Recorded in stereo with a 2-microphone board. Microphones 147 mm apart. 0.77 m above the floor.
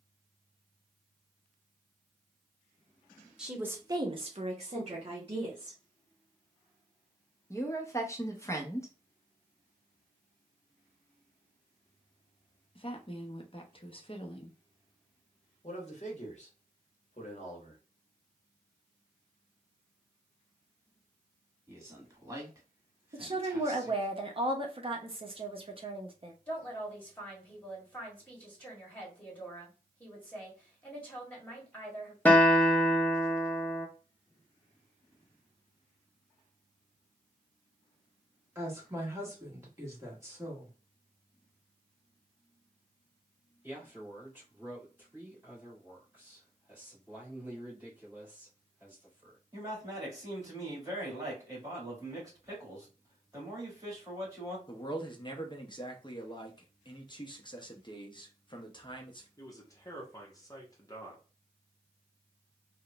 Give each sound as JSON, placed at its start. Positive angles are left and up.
{"t": 3.4, "sound": "a woman speaking", "side_deg": -5, "distance_m": 0.9}
{"t": 7.5, "sound": "a woman speaking", "side_deg": 20, "distance_m": 0.6}
{"t": 12.8, "sound": "a woman speaking", "side_deg": 40, "distance_m": 0.5}
{"t": 15.6, "sound": "a man speaking", "side_deg": 50, "distance_m": 1.0}
{"t": 21.7, "sound": "a man speaking", "side_deg": -20, "distance_m": 1.3}
{"t": 23.1, "sound": "a woman speaking", "side_deg": -35, "distance_m": 0.6}
{"t": 26.5, "sound": "a woman speaking", "side_deg": 10, "distance_m": 1.4}
{"t": 32.2, "sound": "a guitar", "side_deg": 10, "distance_m": 0.6}
{"t": 38.5, "sound": "a woman speaking", "side_deg": -20, "distance_m": 1.3}
{"t": 43.6, "sound": "a man speaking", "side_deg": -15, "distance_m": 1.8}
{"t": 49.5, "sound": "a man speaking", "side_deg": -20, "distance_m": 1.8}
{"t": 54.7, "sound": "a man speaking", "side_deg": 30, "distance_m": 0.6}
{"t": 59.4, "sound": "a man speaking", "side_deg": 25, "distance_m": 0.8}